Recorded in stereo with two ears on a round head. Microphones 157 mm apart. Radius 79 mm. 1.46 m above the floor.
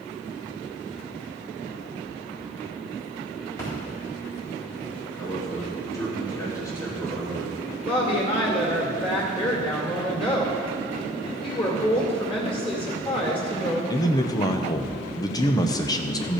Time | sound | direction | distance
3.6 | a splash | 20° left (ahead or behind) | 4.5 m
5.2 | a man speaking | 20° left (ahead or behind) | 2.5 m
7.8 | a woman speaking | 30° left (ahead or behind) | 2 m
13.9 | a man speaking | 20° left (ahead or behind) | 0.7 m